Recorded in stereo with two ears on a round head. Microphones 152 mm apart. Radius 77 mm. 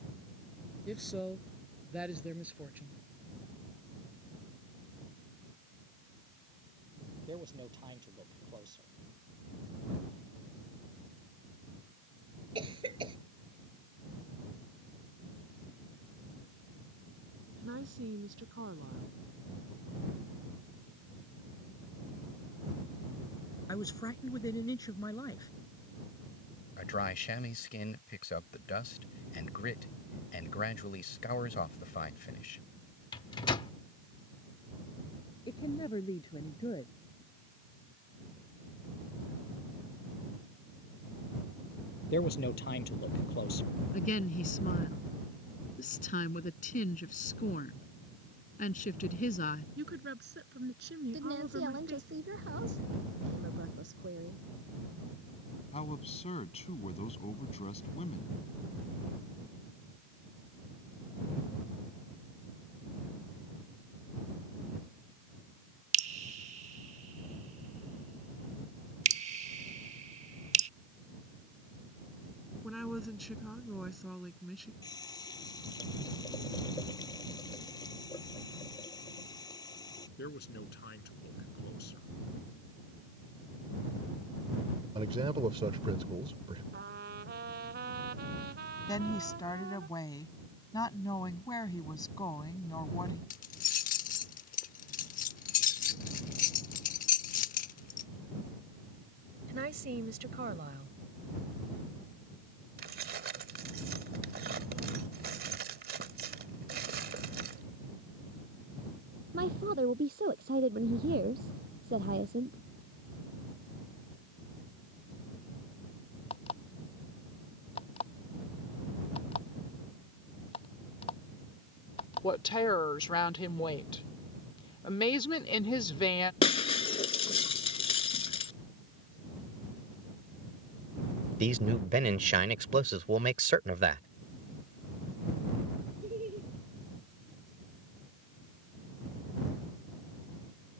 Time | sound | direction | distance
0.8 | a man speaking | centre (ahead or behind) | ?
7.3 | a man speaking | 25° right (ahead or behind) | ?
12.6 | a cough | 30° right (ahead or behind) | ?
17.6 | a woman speaking | 85° right | ?
23.7 | a man speaking | 20° left (ahead or behind) | ?
26.8 | a man speaking | 50° left (ahead or behind) | ?
33.1 | a microwave | 25° left (ahead or behind) | ?
35.5 | a woman speaking | 25° left (ahead or behind) | ?
42.1 | a man speaking | 60° left (ahead or behind) | ?
43.9 | a woman speaking | 45° left (ahead or behind) | ?
49.8 | a woman speaking | 65° right (ahead or behind) | ?
51.1 | a woman speaking | 80° right | ?
55.7 | a man speaking | 40° left (ahead or behind) | ?
65.9 | dripping | 40° right (ahead or behind) | ?
72.6 | a woman speaking | centre (ahead or behind) | ?
74.8 | a running tap | 25° left (ahead or behind) | ?
80.2 | a man speaking | 70° left (ahead or behind) | ?
85.0 | a man speaking | 35° right (ahead or behind) | ?
86.7 | a trumpet | 65° right (ahead or behind) | ?
88.9 | a woman speaking | 25° left (ahead or behind) | ?
93.3 | keys jangling | 50° left (ahead or behind) | ?
99.5 | a woman speaking | 60° right (ahead or behind) | ?
102.8 | keys jangling | 55° right (ahead or behind) | ?
109.3 | a woman speaking | 55° right (ahead or behind) | ?
116.3 | an alarm clock | 35° left (ahead or behind) | ?
122.2 | a woman speaking | 30° left (ahead or behind) | ?
126.4 | breaking glass | 35° left (ahead or behind) | ?
131.4 | a man speaking | 50° right (ahead or behind) | ?
136.0 | laughter | 50° right (ahead or behind) | ?